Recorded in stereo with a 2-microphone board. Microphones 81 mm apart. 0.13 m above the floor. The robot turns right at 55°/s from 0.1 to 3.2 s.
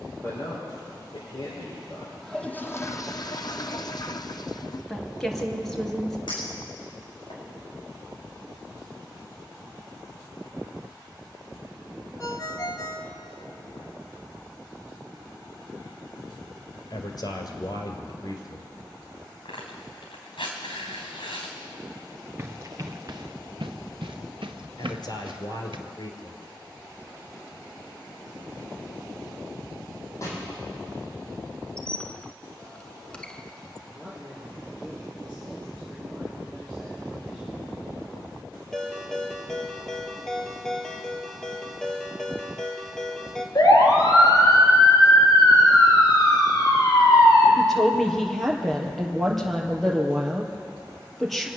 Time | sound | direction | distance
0.2 | a man speaking | 15° left | 5.5 m
2.2 | a toilet flushing | 5° left | 0.8 m
4.9 | a woman speaking | 5° left (ahead or behind) | 2.5 m
6.3 | a clink | 75° left (ahead or behind) | 6.5 m
12.2 | a ringtone | 45° left (ahead or behind) | 1.1 m
16.9 | a man speaking | 60° left (ahead or behind) | 2 m
19.4 | tearing paper | 85° left | 3.5 m
22.4 | running footsteps | 30° right (ahead or behind) | 1.1 m
24.8 | a man speaking | 60° left (ahead or behind) | 2.5 m
30.2 | a snare drum | 40° left (ahead or behind) | 6.5 m
31.8 | a squeak | 10° left (ahead or behind) | 1.0 m
33.9 | a man speaking | 10° right (ahead or behind) | 4 m
38.7 | a ringtone | 5° left (ahead or behind) | 1.5 m
43.5 | a siren | 50° left (ahead or behind) | 3 m
47.6 | a woman speaking | centre (ahead or behind) | 2.5 m